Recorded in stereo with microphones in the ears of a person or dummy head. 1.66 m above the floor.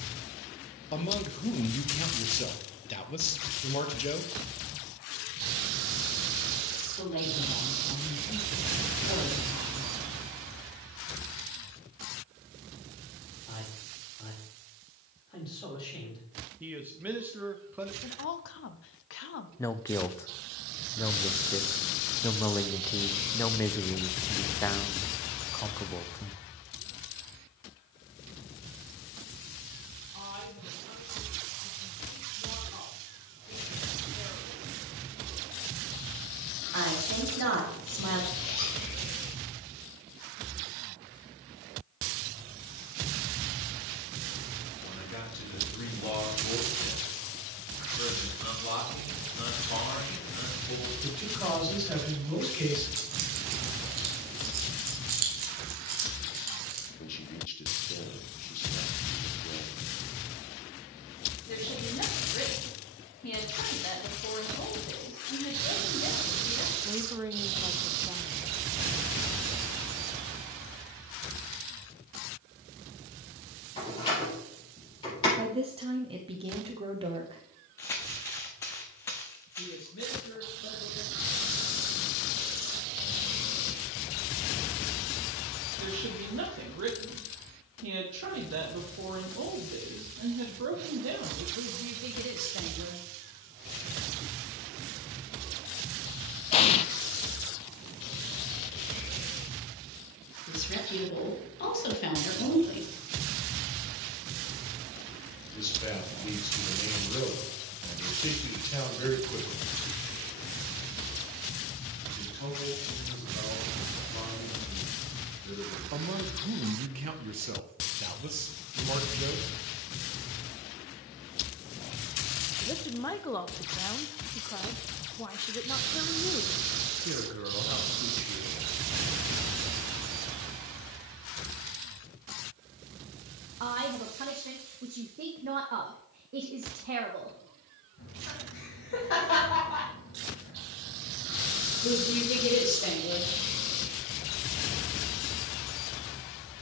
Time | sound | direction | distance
0.9 | a man speaking | 35° left (ahead or behind) | 0.8 m
7.0 | a woman speaking | 40° left (ahead or behind) | 5.5 m
13.5 | a man speaking | 25° left (ahead or behind) | 5.5 m
16.6 | a man speaking | 10° right (ahead or behind) | 0.6 m
18.0 | a woman speaking | 70° left (ahead or behind) | 0.7 m
19.6 | a man speaking | 15° left (ahead or behind) | 0.6 m
30.1 | a woman speaking | 75° left (ahead or behind) | 1.8 m
36.7 | a woman speaking | 75° right (ahead or behind) | 2.5 m
38.4 | a zipper | 75° left (ahead or behind) | 3 m
44.8 | a man speaking | 55° left (ahead or behind) | 4.5 m
51.0 | a man speaking | centre (ahead or behind) | 5 m
53.0 | keys jangling | 45° right (ahead or behind) | 1.0 m
57.0 | a man speaking | 45° left (ahead or behind) | 1.1 m
61.5 | a woman speaking | 45° left (ahead or behind) | 2 m
66.8 | a woman speaking | 15° right (ahead or behind) | 0.7 m
73.8 | a door slam | 25° left (ahead or behind) | 4.5 m
75.4 | a woman speaking | 25° right (ahead or behind) | 1.0 m
77.8 | crumpling | 20° left (ahead or behind) | 1.2 m
79.6 | a man speaking | 75° left (ahead or behind) | 3 m
85.8 | a woman speaking | 70° right (ahead or behind) | 1.3 m
91.5 | a woman speaking | 65° right (ahead or behind) | 1.4 m
96.5 | an explosion | 30° left (ahead or behind) | 0.5 m
100.5 | a woman speaking | 55° left (ahead or behind) | 2.5 m
105.5 | a man speaking | 20° left (ahead or behind) | 2.5 m
112.2 | a man speaking | 75° left (ahead or behind) | 3 m
115.9 | a man speaking | 40° right (ahead or behind) | 0.9 m
122.6 | a woman speaking | 15° left (ahead or behind) | 0.6 m
127.0 | a man speaking | 60° right (ahead or behind) | 1.1 m
133.6 | a woman speaking | 45° right (ahead or behind) | 0.8 m
138.0 | laughter | 60° left (ahead or behind) | 2.5 m
141.8 | a woman speaking | 70° left (ahead or behind) | 3 m